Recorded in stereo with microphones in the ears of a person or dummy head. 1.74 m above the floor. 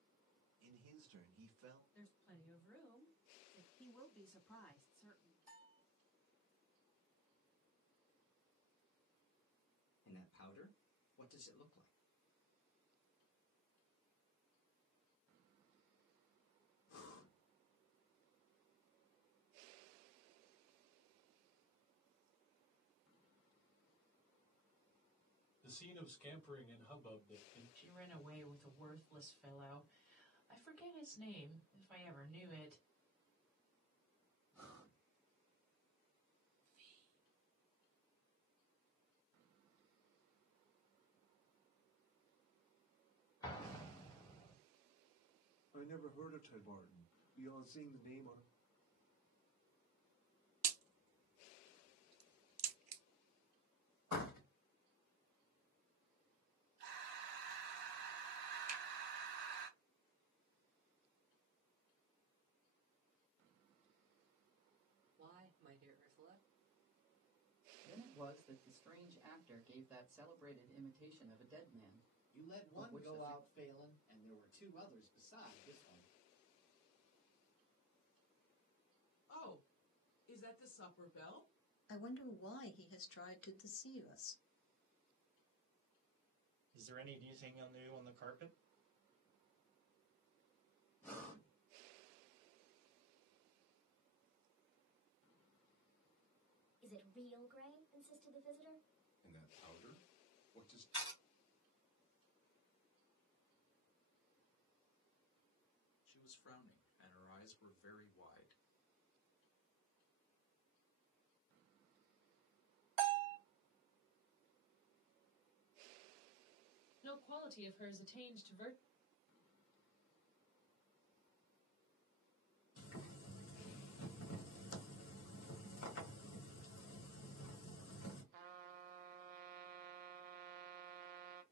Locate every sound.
0.6 s a man speaking: 85° right, 0.6 m
1.9 s a woman speaking: 10° left (ahead or behind), 1.5 m
3.8 s a woman speaking: 10° left (ahead or behind), 1.6 m
5.5 s a bell: 10° left (ahead or behind), 0.9 m
10.1 s a man speaking: 75° left (ahead or behind), 0.6 m
16.9 s breathing: 65° left (ahead or behind), 0.6 m
25.6 s a man speaking: 10° left (ahead or behind), 1.4 m
27.8 s a woman speaking: 5° left (ahead or behind), 1.4 m
34.5 s breathing: 10° left (ahead or behind), 1.6 m
36.6 s whispering: 50° right (ahead or behind), 1.0 m
43.4 s an explosion: 25° left (ahead or behind), 0.6 m
45.7 s a man speaking: 40° left (ahead or behind), 0.9 m
50.6 s a crack: 40° right (ahead or behind), 0.6 m
54.1 s a door slam: 60° left (ahead or behind), 0.9 m
56.8 s breathing: 60° right (ahead or behind), 1.0 m
58.7 s a finger snap: 45° right (ahead or behind), 1.0 m
65.2 s a man speaking: 55° right (ahead or behind), 0.8 m
67.8 s a man speaking: centre (ahead or behind), 1.2 m
72.3 s a man speaking: 45° left (ahead or behind), 1.2 m
79.3 s a woman speaking: 75° left (ahead or behind), 0.6 m
81.9 s a woman speaking: 70° left (ahead or behind), 0.8 m
86.7 s a man speaking: 60° right (ahead or behind), 1.0 m
91.0 s breathing: 10° left (ahead or behind), 0.8 m
96.8 s a woman speaking: 5° left (ahead or behind), 1.5 m
99.2 s a man speaking: 25° left (ahead or behind), 1.0 m
100.9 s a camera shutter: 30° left (ahead or behind), 0.8 m
106.1 s a man speaking: 75° left (ahead or behind), 0.8 m
113.0 s a bell: 25° right (ahead or behind), 0.5 m
117.0 s a woman speaking: 40° left (ahead or behind), 1.2 m
122.8 s boiling: 75° left (ahead or behind), 1.2 m
128.3 s a trumpet: 55° right (ahead or behind), 0.5 m